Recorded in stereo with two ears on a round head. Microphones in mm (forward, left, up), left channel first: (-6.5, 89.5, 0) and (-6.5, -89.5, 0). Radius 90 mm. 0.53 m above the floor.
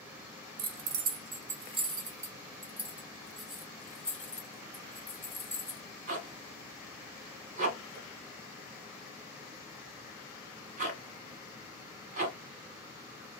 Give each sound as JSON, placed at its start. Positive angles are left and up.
{"t": 0.6, "sound": "keys jangling", "side_deg": -60, "distance_m": 0.8}
{"t": 6.1, "sound": "a zipper", "side_deg": -40, "distance_m": 1.7}